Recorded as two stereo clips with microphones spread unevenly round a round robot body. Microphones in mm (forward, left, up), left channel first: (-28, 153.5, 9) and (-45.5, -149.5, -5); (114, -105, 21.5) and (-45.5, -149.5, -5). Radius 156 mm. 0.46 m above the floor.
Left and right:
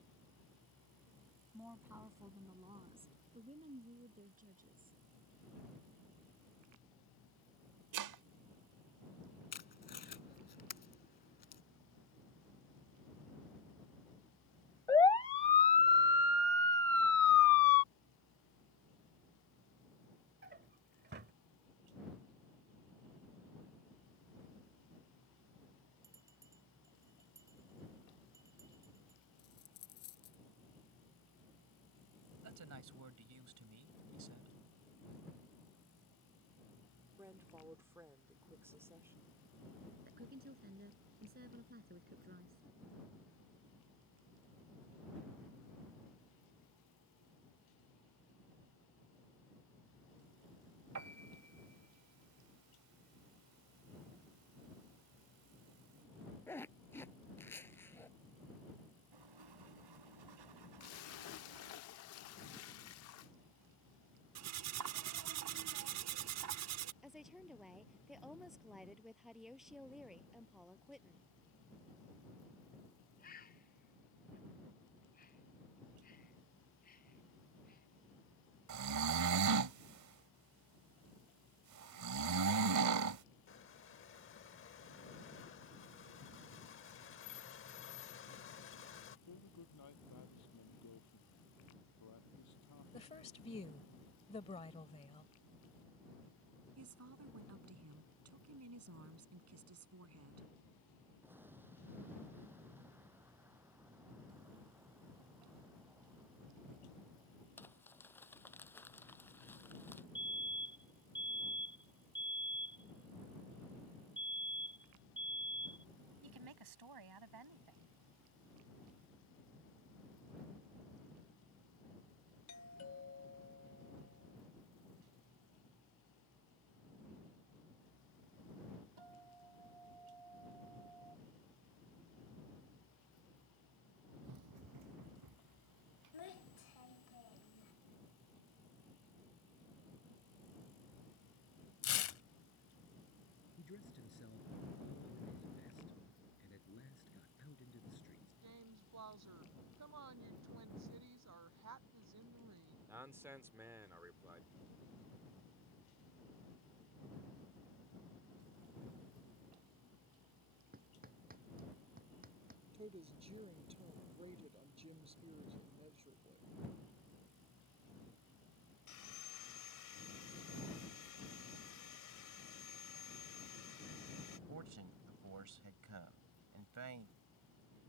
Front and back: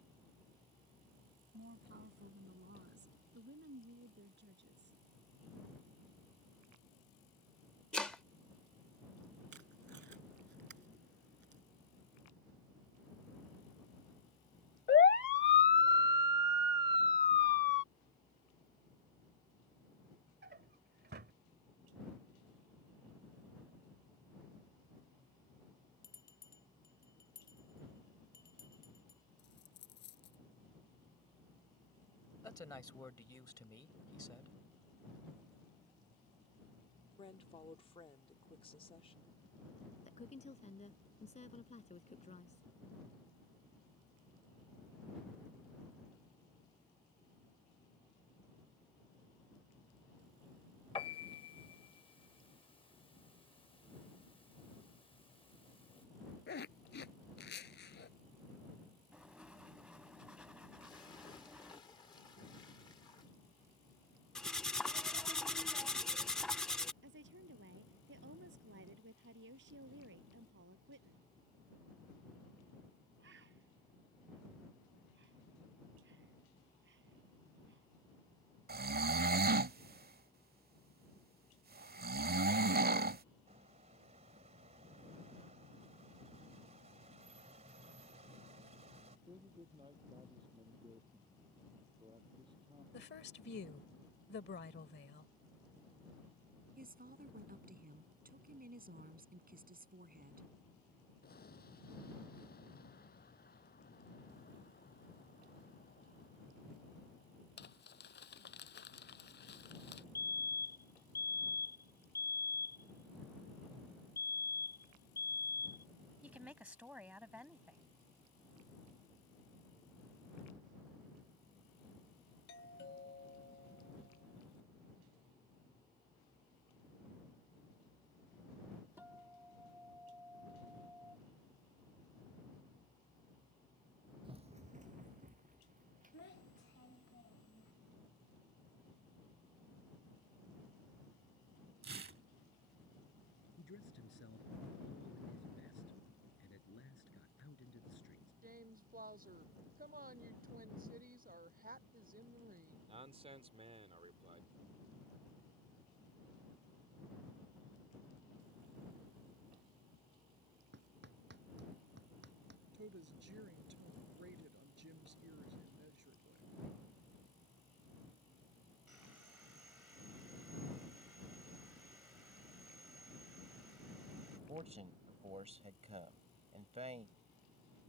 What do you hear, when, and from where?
1.5 s a woman speaking: straight behind; by 5.0 s 155° right
7.9 s chopping: 75° right
9.5 s tape being pulled: 145° left
14.9 s a siren: 5° left; by 17.8 s 80° left
20.4 s a drawer: 150° right
26.0 s a bell: 15° right
29.4 s a dropped coin: 35° left
32.4 s a woman speaking: 55° right
37.2 s a woman speaking: 25° right
40.0 s a woman speaking: 30° right
51.0 s a piano: 50° right
56.5 s a zipper: 5° left
59.1 s writing: 80° right
60.8 s a splash: 85° left
64.3 s cutlery clinking: 80° right
67.0 s a woman speaking: straight behind
73.2 s a bird: 150° left
78.7 s snoring: 130° right
83.5 s a squeak: 140° left
89.3 s a man speaking: 120° left
92.9 s a woman speaking: 15° left
96.8 s a woman speaking: 135° right
101.2 s an explosion: 10° right
107.6 s crumpling: 5° left
110.2 s a fire alarm: 10° right
116.2 s a woman speaking: 85° right
122.5 s a doorbell: 45° left
129.0 s a guitar: 85° right
134.2 s running footsteps: 100° right; by 136.7 s 125° right
136.1 s a child speaking: 65° left
141.8 s tearing paper: 135° left
143.6 s a man speaking: 30° left
148.4 s a woman speaking: 130° right
152.9 s a man speaking: 170° right
160.7 s hammering: 155° right
162.7 s a woman speaking: 165° right
168.9 s sawing: 110° left
174.5 s a man speaking: 120° right